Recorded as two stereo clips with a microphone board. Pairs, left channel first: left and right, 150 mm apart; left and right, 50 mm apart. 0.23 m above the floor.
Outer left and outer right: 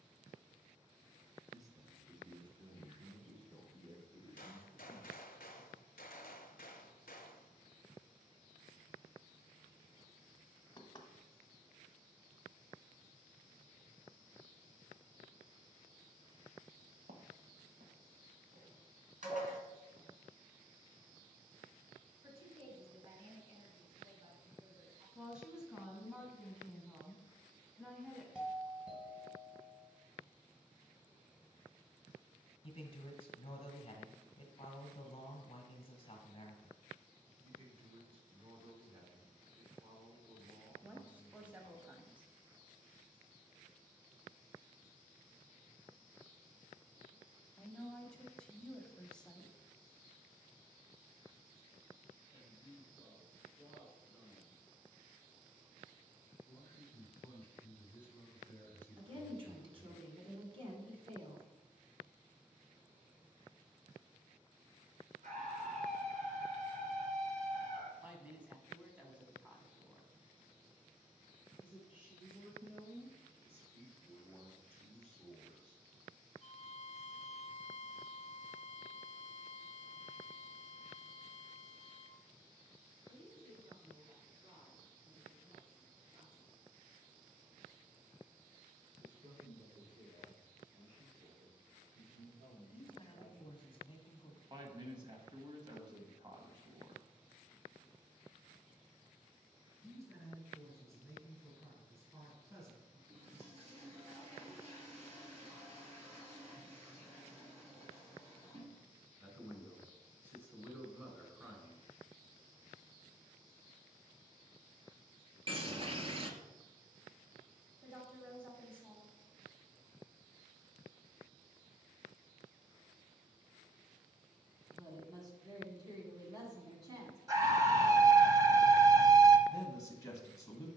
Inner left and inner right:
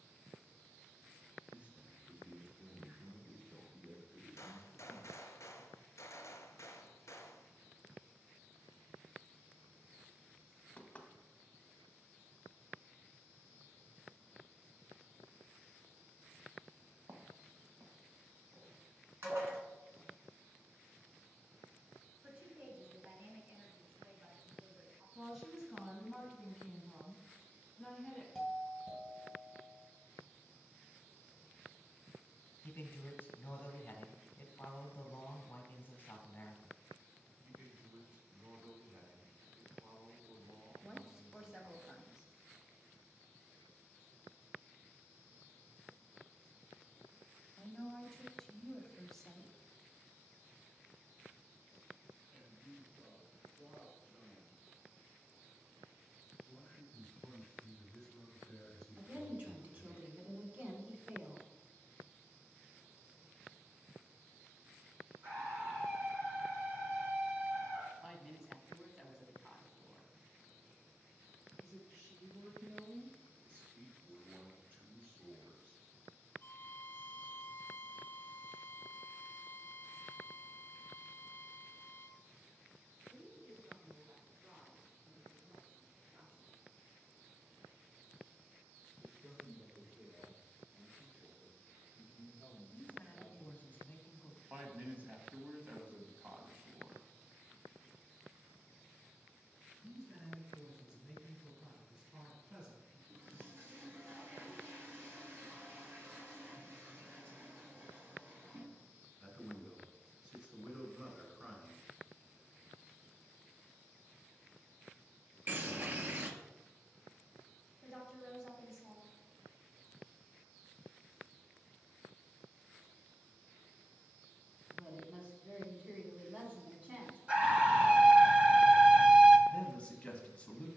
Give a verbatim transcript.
While she was gone, the marketing came home, and I had it. Keeping to its northerly heading, it followed the long windings of South America. Keeping to its northerly heading, it followed the long Once or several times. I know I tricked you at first sight. And you thought God done. Washington's plunged into this love affair as he again he tried to kill David, and again he failed. Five minutes afterwards, I was at the cottage door. Is it she worth knowing? His feet were one of two swords. David did not know about the fraud and the detection of the property. Discovered that they failed, and she told her, teaching Helen. Five minutes afterwards, I was at the cottage door. These dynamic forces make me feel part of this far present. At the window sits the widowed mother crying. The doctor rose up and said, "But it must very materially lessen your chance." Then the suggested solution.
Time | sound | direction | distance
1.5 | a man speaking | 25° right (ahead or behind) | 1.1 m
4.4 | a gunshot | 80° left | 0.7 m
10.8 | knocking | 30° left (ahead or behind) | 0.9 m
17.1 | footsteps | 75° right (ahead or behind) | 1.3 m
19.2 | dishes clattering | 60° right (ahead or behind) | 1.8 m
22.2 | a woman speaking | 40° right (ahead or behind) | 2.5 m
25.1 | a woman speaking | 5° right (ahead or behind) | 1.8 m
28.4 | a doorbell | 5° right (ahead or behind) | 2 m
32.6 | a man speaking | 40° left (ahead or behind) | 1.3 m
37.4 | a man speaking | 40° right (ahead or behind) | 2 m
40.8 | a woman speaking | 10° right (ahead or behind) | 1.1 m
47.6 | a woman speaking | 5° left (ahead or behind) | 0.9 m
52.3 | a man speaking | 20° right (ahead or behind) | 2 m
56.5 | a man speaking | 15° left (ahead or behind) | 1.7 m
59.0 | a woman speaking | 35° right (ahead or behind) | 1.7 m
65.2 | a scream | 60° right (ahead or behind) | 2.5 m
68.0 | a man speaking | 10° right (ahead or behind) | 1.3 m
71.6 | a woman speaking | 70° right (ahead or behind) | 3 m
73.4 | a man speaking | 35° right (ahead or behind) | 3.5 m
76.4 | a violin | 50° left (ahead or behind) | 0.6 m
83.1 | a woman speaking | 35° right (ahead or behind) | 2.5 m
89.0 | a man speaking | 60° right (ahead or behind) | 3 m
92.7 | a man speaking | 30° left (ahead or behind) | 1.3 m
94.5 | a man speaking | 30° right (ahead or behind) | 1.2 m
99.8 | a man speaking | 20° right (ahead or behind) | 3 m
103.1 | a toilet flushing | 45° right (ahead or behind) | 2 m
109.2 | a man speaking | 15° right (ahead or behind) | 2 m
115.5 | a bird | 40° right (ahead or behind) | 0.8 m
117.8 | a woman speaking | 15° right (ahead or behind) | 1.1 m
124.7 | a woman speaking | 25° right (ahead or behind) | 2.0 m
127.3 | a scream | 25° right (ahead or behind) | 1.3 m
129.5 | a man speaking | 20° left (ahead or behind) | 1.3 m